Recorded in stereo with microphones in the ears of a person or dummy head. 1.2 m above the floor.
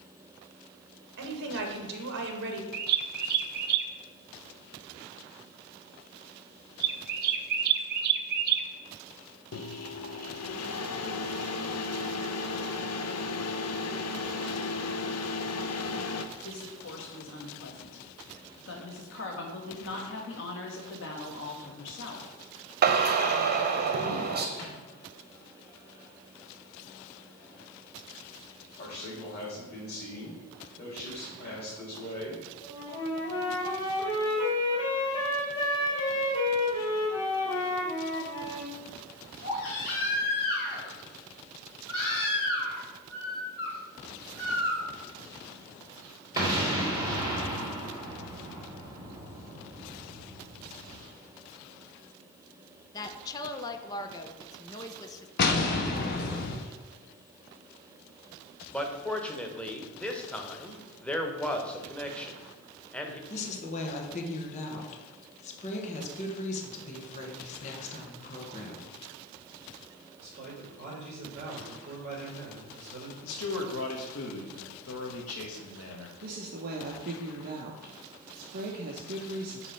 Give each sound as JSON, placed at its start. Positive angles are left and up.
{"t": 1.2, "sound": "a woman speaking", "side_deg": -60, "distance_m": 1.3}
{"t": 2.7, "sound": "a bird", "side_deg": -40, "distance_m": 0.5}
{"t": 9.5, "sound": "a microwave", "side_deg": 75, "distance_m": 0.6}
{"t": 16.4, "sound": "a woman speaking", "side_deg": 65, "distance_m": 1.5}
{"t": 22.8, "sound": "a drill", "side_deg": -45, "distance_m": 0.7}
{"t": 24.6, "sound": "a microwave", "side_deg": 50, "distance_m": 3.0}
{"t": 28.8, "sound": "a man speaking", "side_deg": 50, "distance_m": 3.0}
{"t": 32.6, "sound": "a flute", "side_deg": 30, "distance_m": 3.0}
{"t": 39.4, "sound": "a baby crying", "side_deg": 75, "distance_m": 2.5}
{"t": 46.4, "sound": "an explosion", "side_deg": -15, "distance_m": 1.9}
{"t": 52.9, "sound": "a woman speaking", "side_deg": 20, "distance_m": 0.6}
{"t": 55.4, "sound": "an explosion", "side_deg": 50, "distance_m": 0.8}
{"t": 58.7, "sound": "a man speaking", "side_deg": 5, "distance_m": 0.8}
{"t": 63.3, "sound": "a woman speaking", "side_deg": 40, "distance_m": 1.4}
{"t": 70.2, "sound": "a man speaking", "side_deg": -35, "distance_m": 3.0}
{"t": 73.2, "sound": "a man speaking", "side_deg": 75, "distance_m": 1.4}
{"t": 76.2, "sound": "a woman speaking", "side_deg": -45, "distance_m": 0.8}